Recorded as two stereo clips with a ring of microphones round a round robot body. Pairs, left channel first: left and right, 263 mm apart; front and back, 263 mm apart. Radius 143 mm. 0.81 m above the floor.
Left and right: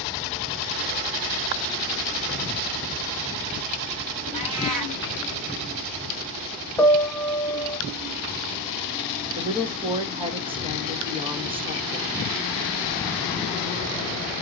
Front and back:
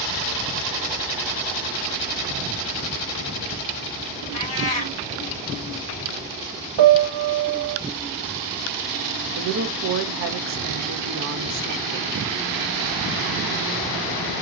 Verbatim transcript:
The little fort had expanded beyond the stockade.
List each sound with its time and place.
4.3 s a cat meowing: 65° right, 2.0 m
6.8 s a piano: 175° left, 0.7 m
9.3 s a woman speaking: 160° right, 1.0 m